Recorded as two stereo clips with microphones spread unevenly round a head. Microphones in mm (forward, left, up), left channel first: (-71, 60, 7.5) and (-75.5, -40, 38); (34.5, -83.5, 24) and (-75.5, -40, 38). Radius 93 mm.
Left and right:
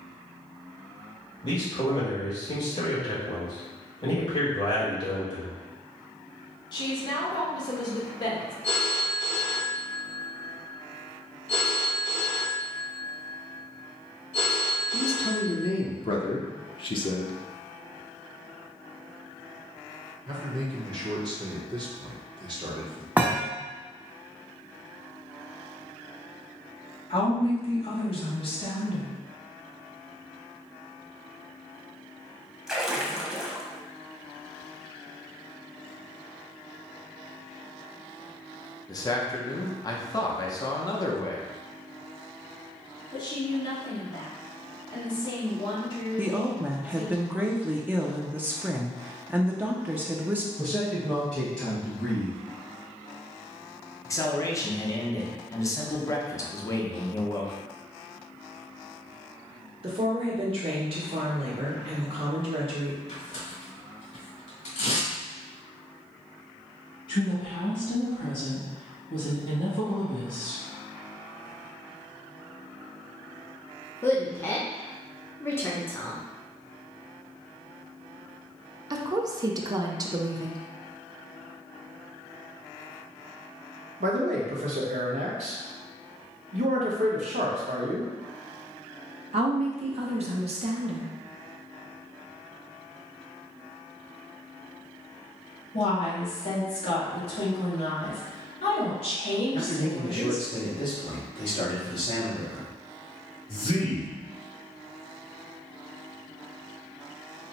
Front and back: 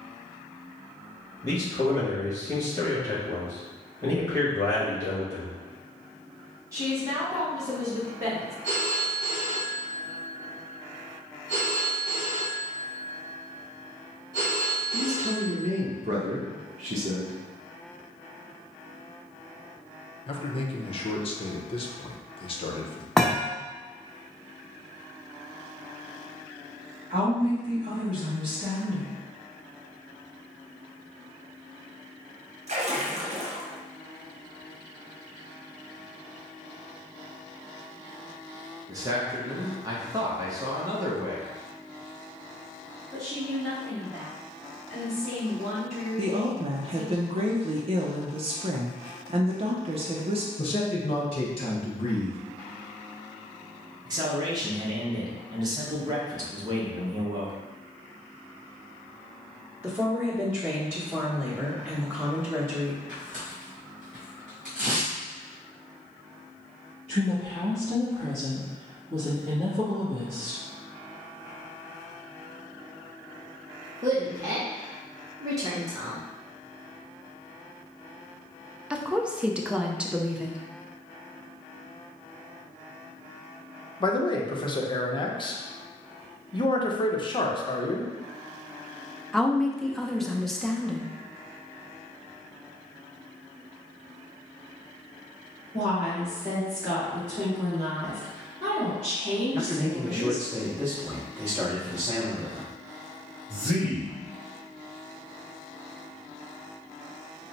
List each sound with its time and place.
1.4 s a man speaking: 45° left, 1.4 m
6.7 s a woman speaking: 90° left, 1.3 m
8.6 s a phone ringing: 85° left, 1.8 m
14.9 s a man speaking: 115° left, 0.7 m
20.3 s a man speaking: 35° right, 0.8 m
23.2 s a thud: 115° right, 0.6 m
27.1 s a woman speaking: 95° left, 1.5 m
32.7 s a splash: 175° left, 0.9 m
38.9 s a man speaking: 95° left, 0.7 m
43.1 s a woman speaking: 65° left, 1.5 m
46.2 s a woman speaking: straight behind, 0.5 m
50.6 s a man speaking: 15° left, 1.0 m
54.0 s a man speaking: 105° left, 0.8 m
59.8 s a woman speaking: 130° right, 1.1 m
63.1 s tearing paper: 75° left, 1.6 m
67.1 s a woman speaking: 100° left, 1.9 m
74.0 s a woman speaking: 100° left, 0.7 m
78.9 s a woman speaking: 115° right, 0.6 m
84.0 s a man speaking: 65° right, 0.8 m
89.3 s a woman speaking: 105° right, 0.9 m
95.7 s a woman speaking: 80° left, 1.8 m
99.5 s a man speaking: 70° left, 1.9 m
103.5 s a man speaking: 90° left, 1.7 m